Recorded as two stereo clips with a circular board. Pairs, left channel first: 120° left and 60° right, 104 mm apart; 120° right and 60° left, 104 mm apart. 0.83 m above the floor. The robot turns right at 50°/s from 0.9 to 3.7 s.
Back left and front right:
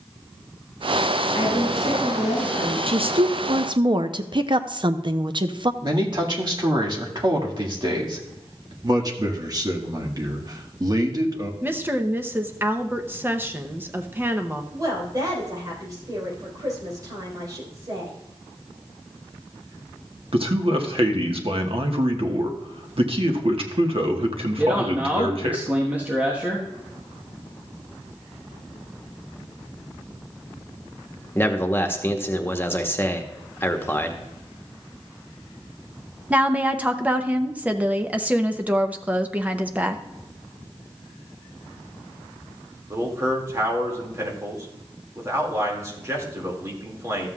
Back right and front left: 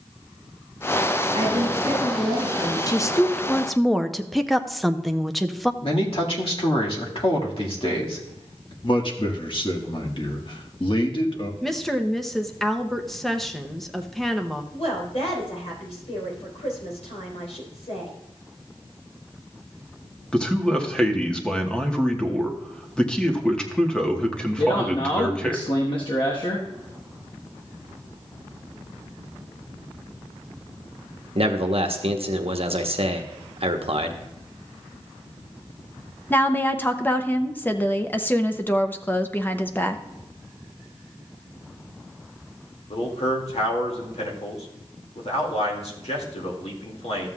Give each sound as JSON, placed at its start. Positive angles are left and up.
{"t": 1.3, "sound": "a woman speaking", "azimuth_deg": 105, "distance_m": 4.5}
{"t": 2.9, "sound": "a woman speaking", "azimuth_deg": -70, "distance_m": 0.6}
{"t": 5.8, "sound": "a man speaking", "azimuth_deg": -95, "distance_m": 1.9}
{"t": 8.8, "sound": "a man speaking", "azimuth_deg": -100, "distance_m": 1.4}
{"t": 11.6, "sound": "a woman speaking", "azimuth_deg": -35, "distance_m": 0.7}
{"t": 14.7, "sound": "a woman speaking", "azimuth_deg": -115, "distance_m": 4.0}
{"t": 20.3, "sound": "a man speaking", "azimuth_deg": -40, "distance_m": 1.3}
{"t": 24.6, "sound": "a man speaking", "azimuth_deg": -130, "distance_m": 1.1}
{"t": 31.4, "sound": "a man speaking", "azimuth_deg": 55, "distance_m": 1.0}
{"t": 36.3, "sound": "a woman speaking", "azimuth_deg": -105, "distance_m": 0.6}
{"t": 42.9, "sound": "a man speaking", "azimuth_deg": -120, "distance_m": 2.0}